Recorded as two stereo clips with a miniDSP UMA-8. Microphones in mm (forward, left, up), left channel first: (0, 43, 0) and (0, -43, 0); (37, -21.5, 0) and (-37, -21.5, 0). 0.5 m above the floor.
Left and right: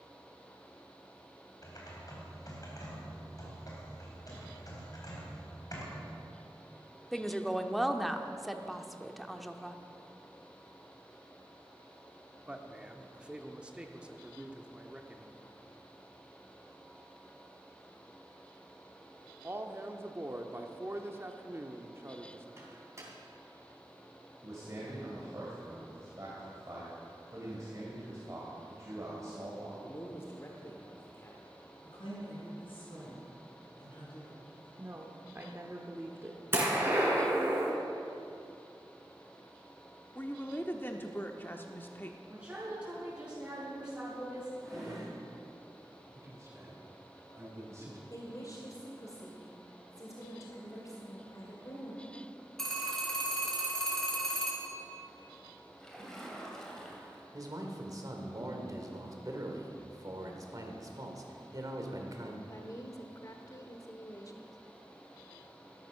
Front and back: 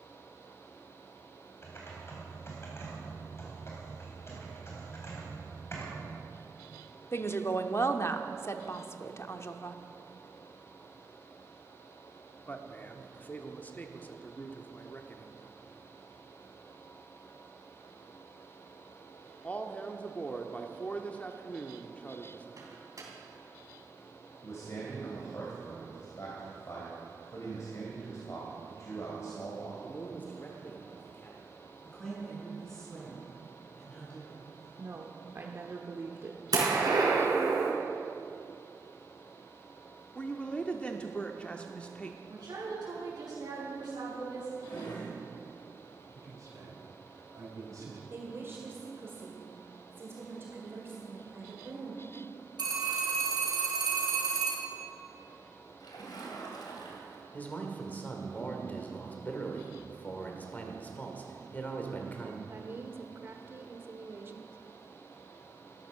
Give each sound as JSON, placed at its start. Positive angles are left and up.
{"t": 1.6, "sound": "typing on a keyboard", "azimuth_deg": 50, "distance_m": 3.5}
{"t": 7.1, "sound": "a woman speaking", "azimuth_deg": 0, "distance_m": 0.8}
{"t": 12.5, "sound": "a man speaking", "azimuth_deg": -25, "distance_m": 0.9}
{"t": 19.4, "sound": "a man speaking", "azimuth_deg": -55, "distance_m": 0.8}
{"t": 22.6, "sound": "a microwave", "azimuth_deg": -145, "distance_m": 3.0}
{"t": 24.4, "sound": "a man speaking", "azimuth_deg": -45, "distance_m": 2.5}
{"t": 29.8, "sound": "a man speaking", "azimuth_deg": 45, "distance_m": 1.3}
{"t": 31.8, "sound": "a woman speaking", "azimuth_deg": 80, "distance_m": 6.5}
{"t": 34.8, "sound": "a woman speaking", "azimuth_deg": -140, "distance_m": 1.0}
{"t": 36.5, "sound": "a gunshot", "azimuth_deg": -150, "distance_m": 3.5}
{"t": 40.1, "sound": "a woman speaking", "azimuth_deg": 55, "distance_m": 0.7}
{"t": 42.3, "sound": "a woman speaking", "azimuth_deg": -160, "distance_m": 4.0}
{"t": 44.6, "sound": "a drawer", "azimuth_deg": 0, "distance_m": 5.5}
{"t": 46.1, "sound": "a man speaking", "azimuth_deg": -145, "distance_m": 4.0}
{"t": 48.1, "sound": "a woman speaking", "azimuth_deg": 130, "distance_m": 2.0}
{"t": 52.6, "sound": "a phone ringing", "azimuth_deg": 175, "distance_m": 4.0}
{"t": 55.8, "sound": "a splash", "azimuth_deg": 10, "distance_m": 2.5}
{"t": 57.3, "sound": "a man speaking", "azimuth_deg": -60, "distance_m": 2.0}
{"t": 62.5, "sound": "a woman speaking", "azimuth_deg": 130, "distance_m": 1.3}